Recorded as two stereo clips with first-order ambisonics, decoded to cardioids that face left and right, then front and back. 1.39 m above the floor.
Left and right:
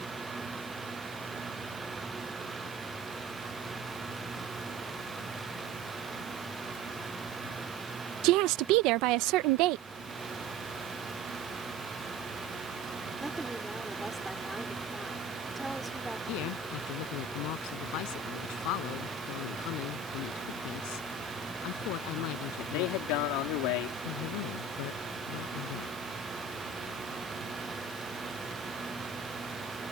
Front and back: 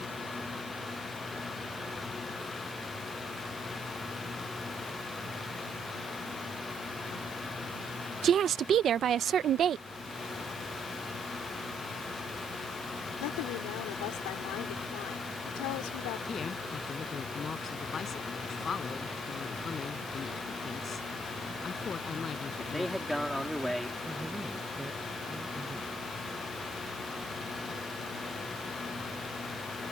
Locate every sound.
8.2 s a woman speaking: 120° right
13.2 s a woman speaking: 5° right
16.3 s a woman speaking: 65° left
22.6 s a man speaking: 90° left
24.0 s a man speaking: 90° left